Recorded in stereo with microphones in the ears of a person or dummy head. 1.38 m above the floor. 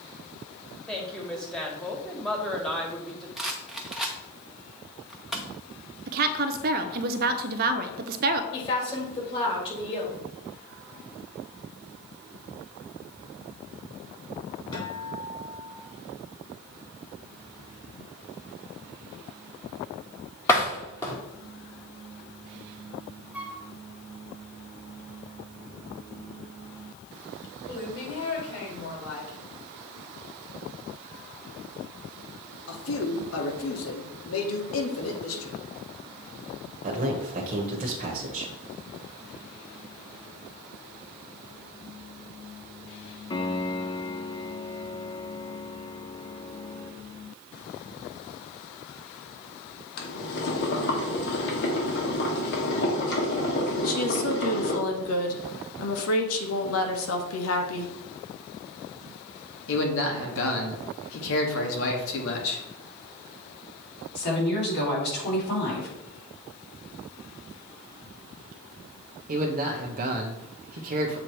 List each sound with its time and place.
0.9 s a woman speaking: centre (ahead or behind), 1.5 m
3.4 s a rattle: 5° right (ahead or behind), 1.0 m
6.1 s a woman speaking: 50° right (ahead or behind), 0.5 m
8.5 s a woman speaking: 35° left (ahead or behind), 2.5 m
14.7 s a guitar: 30° left (ahead or behind), 2.5 m
20.5 s a door slam: 20° left (ahead or behind), 1.6 m
23.3 s a flute: 5° right (ahead or behind), 0.7 m
27.7 s a woman speaking: 75° left (ahead or behind), 2.5 m
32.7 s a man speaking: 75° left (ahead or behind), 1.6 m
36.8 s a man speaking: 45° right (ahead or behind), 1.2 m
43.3 s a piano: 25° left (ahead or behind), 1.0 m
50.0 s boiling: 65° left (ahead or behind), 1.6 m
53.8 s a woman speaking: 85° left, 1.3 m
59.7 s a man speaking: 75° left (ahead or behind), 1.8 m
64.2 s a woman speaking: 60° left (ahead or behind), 3 m
69.3 s a man speaking: 45° right (ahead or behind), 0.7 m